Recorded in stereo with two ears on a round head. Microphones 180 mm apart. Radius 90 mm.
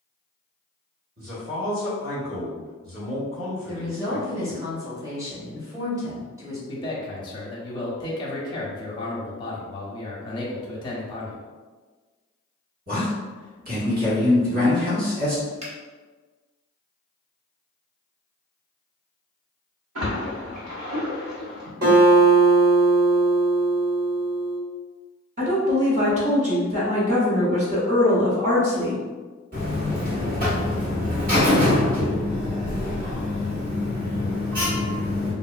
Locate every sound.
1.2 s a man speaking: 50° right (ahead or behind), 1.5 m
3.7 s a woman speaking: 15° right (ahead or behind), 1.0 m
6.7 s a man speaking: 25° left (ahead or behind), 0.7 m
12.9 s a man speaking: 45° right (ahead or behind), 1.2 m
15.6 s a finger snap: 30° right (ahead or behind), 0.8 m
19.9 s a splash: 80° right, 1.0 m
21.8 s a guitar: 50° right (ahead or behind), 2.0 m
25.4 s a woman speaking: 35° right (ahead or behind), 0.9 m
29.5 s a buzzer: 45° right (ahead or behind), 1.3 m